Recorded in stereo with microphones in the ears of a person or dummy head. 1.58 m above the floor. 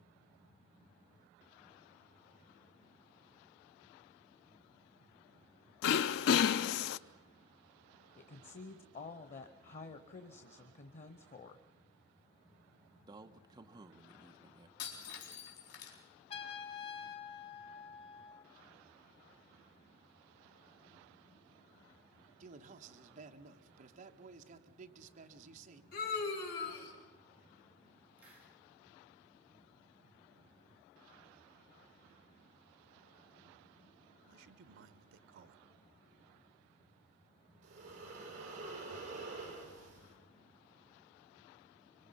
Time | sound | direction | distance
5.8 | throat clearing | 70° left (ahead or behind) | 0.5 m
8.2 | a woman speaking | 40° left (ahead or behind) | 0.8 m
13.1 | a man speaking | 20° right (ahead or behind) | 1.0 m
14.8 | breaking glass | 65° left (ahead or behind) | 4.5 m
16.3 | a trumpet | 35° left (ahead or behind) | 1.3 m
22.4 | a man speaking | 45° right (ahead or behind) | 1.5 m
25.9 | a scream | 65° left (ahead or behind) | 6 m
28.2 | a hiss | 10° right (ahead or behind) | 6.5 m
34.3 | a man speaking | 65° right (ahead or behind) | 0.8 m
37.6 | breathing | 45° right (ahead or behind) | 5 m